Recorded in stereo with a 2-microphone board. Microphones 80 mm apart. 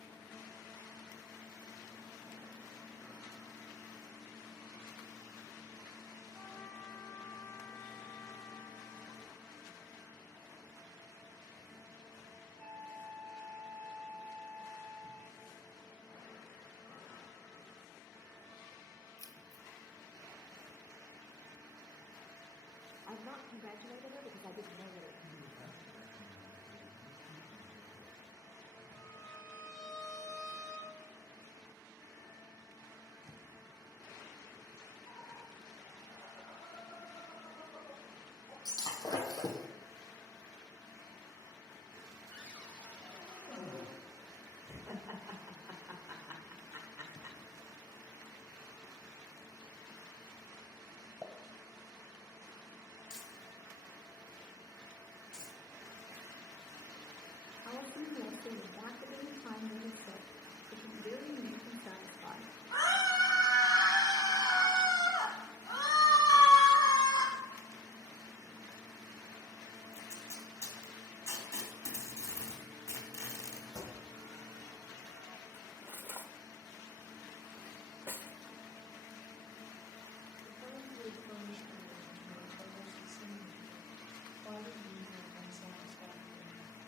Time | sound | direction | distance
6.3 | a trumpet | 20° right (ahead or behind) | 5 m
12.6 | a flute | centre (ahead or behind) | 3.5 m
19.2 | keys jangling | 50° left (ahead or behind) | 0.7 m
23.1 | a woman speaking | 20° right (ahead or behind) | 0.8 m
25.2 | a man speaking | 45° left (ahead or behind) | 3.5 m
28.9 | a violin | 35° left (ahead or behind) | 3.5 m
35.1 | laughter | 55° left (ahead or behind) | 3 m
38.6 | breaking glass | 55° left (ahead or behind) | 2 m
42.3 | a cupboard door | 20° left (ahead or behind) | 1.9 m
44.6 | laughter | 35° right (ahead or behind) | 1.6 m
51.2 | a pop | 10° right (ahead or behind) | 1.0 m
53.1 | crumpling | 10° right (ahead or behind) | 2 m
57.6 | a woman speaking | 20° left (ahead or behind) | 0.9 m
62.7 | a scream | 60° left (ahead or behind) | 3 m
69.9 | tape being pulled | 40° left (ahead or behind) | 2 m
73.7 | an alarm | 60° left (ahead or behind) | 3 m
75.5 | cutlery clinking | 25° right (ahead or behind) | 0.5 m
80.5 | a woman speaking | 5° right (ahead or behind) | 1.5 m